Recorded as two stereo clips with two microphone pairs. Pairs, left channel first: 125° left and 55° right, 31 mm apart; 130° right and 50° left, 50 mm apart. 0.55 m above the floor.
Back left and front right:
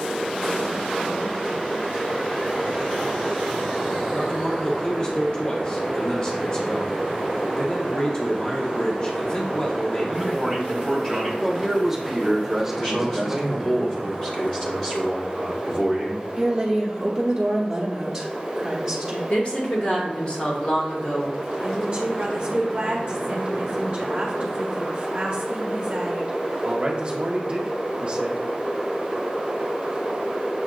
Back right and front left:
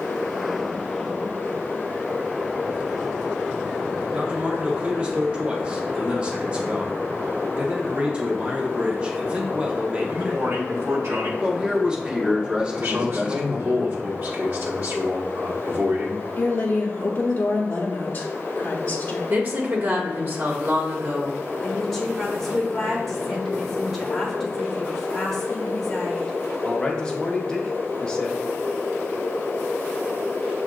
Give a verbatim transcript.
Doctor Martin okayed his store twice, and then a second cigar. They then agreed to admire the bridge and think well maybe. In the morning, before Johnny. Well, here was Peter dressed in his best. Explain the whole of Holmes' case to Mister Walcott, avoiding. Here, Lydia, open the door and let him out, cried Missus Jane. Bibbs had forgotten himself long ago. And the two brothers were glad to send a messenger after Friedrich, asking his aid. All right this morning, Dick, he said.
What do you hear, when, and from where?
4.1 s a man speaking: 90° left, 0.7 m
10.1 s a man speaking: 50° left, 1.3 m
11.4 s a man speaking: 10° left, 0.8 m
12.7 s a man speaking: 65° left, 1.2 m
16.4 s a woman speaking: 125° right, 0.8 m
19.3 s a woman speaking: 85° left, 1.2 m
21.6 s a woman speaking: 45° right, 0.9 m
26.6 s a man speaking: 65° right, 0.8 m